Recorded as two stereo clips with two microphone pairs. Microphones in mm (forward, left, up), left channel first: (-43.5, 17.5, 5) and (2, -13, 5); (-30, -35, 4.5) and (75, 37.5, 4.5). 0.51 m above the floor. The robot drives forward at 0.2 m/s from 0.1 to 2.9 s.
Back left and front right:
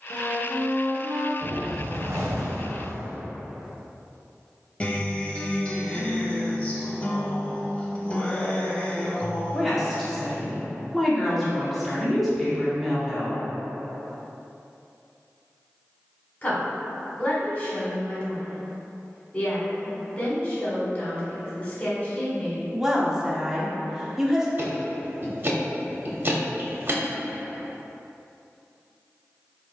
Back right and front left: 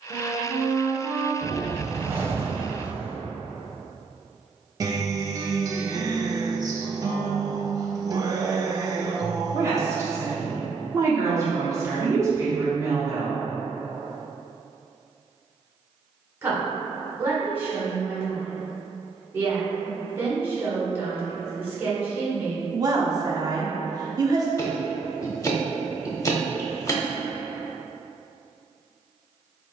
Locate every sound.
0.1 s a flute: 145° left, 1.0 m; by 1.3 s 150° left, 1.2 m
1.4 s a whoosh: 25° right, 0.9 m; by 3.2 s 40° right, 0.6 m
4.8 s a guitar: 90° left, 0.5 m
9.5 s a woman speaking: 65° left, 0.9 m
16.4 s a woman speaking: 100° left, 1.6 m
22.7 s a woman speaking: 45° left, 0.7 m
24.6 s ticking: 80° right, 0.8 m